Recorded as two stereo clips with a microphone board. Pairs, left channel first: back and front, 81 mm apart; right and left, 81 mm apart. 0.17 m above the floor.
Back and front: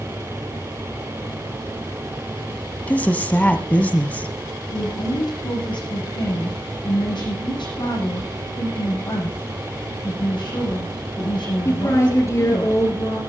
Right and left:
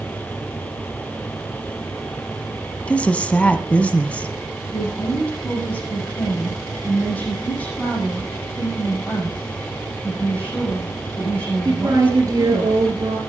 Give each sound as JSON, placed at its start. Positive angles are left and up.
{"t": 2.9, "sound": "a woman speaking", "azimuth_deg": -140, "distance_m": 1.1}
{"t": 4.7, "sound": "a woman speaking", "azimuth_deg": -160, "distance_m": 8.5}
{"t": 11.7, "sound": "a woman speaking", "azimuth_deg": 130, "distance_m": 3.5}